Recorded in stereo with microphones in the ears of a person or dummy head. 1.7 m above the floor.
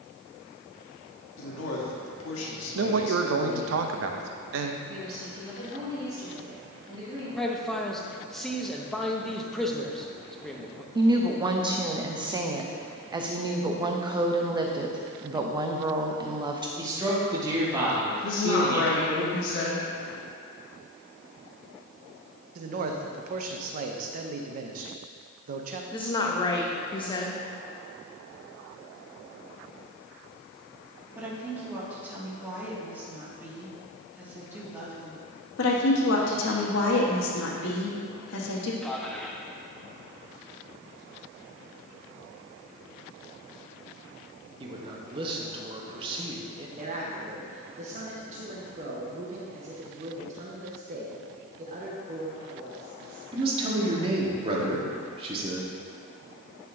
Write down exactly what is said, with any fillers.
Know what you're going to talk about, and Private Files, seize and bind these prisoners. He knew but one tune and sang it, as he knew but one code and lived it, and but one girl and loved it. He stroked the dear body. This is not brand new, he said. To the north, the proportion of slaves steadily diminished. Though Chuck, this is not right, he said. But I think you ought to tell me why it must not be, as I do love him. But I think you ought to tell me why it must not be, as I do. He would not listen to her proceed. Thereafter, the summit to and fro, moving as if it were the tongue of its day, it uttered forth a voice. You must tell me your name, brother, she said.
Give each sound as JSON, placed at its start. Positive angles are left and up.
{"t": 1.4, "sound": "a man speaking", "side_deg": 85, "distance_m": 1.5}
{"t": 2.8, "sound": "a man speaking", "side_deg": -75, "distance_m": 0.7}
{"t": 4.9, "sound": "a woman speaking", "side_deg": -30, "distance_m": 2.5}
{"t": 7.4, "sound": "a man speaking", "side_deg": 0, "distance_m": 0.8}
{"t": 10.9, "sound": "a woman speaking", "side_deg": -20, "distance_m": 0.7}
{"t": 16.8, "sound": "a man speaking", "side_deg": -25, "distance_m": 1.5}
{"t": 18.2, "sound": "a woman speaking", "side_deg": 70, "distance_m": 1.1}
{"t": 22.6, "sound": "a man speaking", "side_deg": -45, "distance_m": 0.7}
{"t": 25.9, "sound": "a woman speaking", "side_deg": 30, "distance_m": 0.8}
{"t": 31.1, "sound": "a woman speaking", "side_deg": -15, "distance_m": 2.0}
{"t": 35.6, "sound": "a woman speaking", "side_deg": 75, "distance_m": 1.3}
{"t": 38.8, "sound": "a man speaking", "side_deg": 5, "distance_m": 0.9}
{"t": 44.6, "sound": "a man speaking", "side_deg": -35, "distance_m": 1.1}
{"t": 46.8, "sound": "a man speaking", "side_deg": -45, "distance_m": 1.0}
{"t": 53.3, "sound": "a man speaking", "side_deg": -35, "distance_m": 1.4}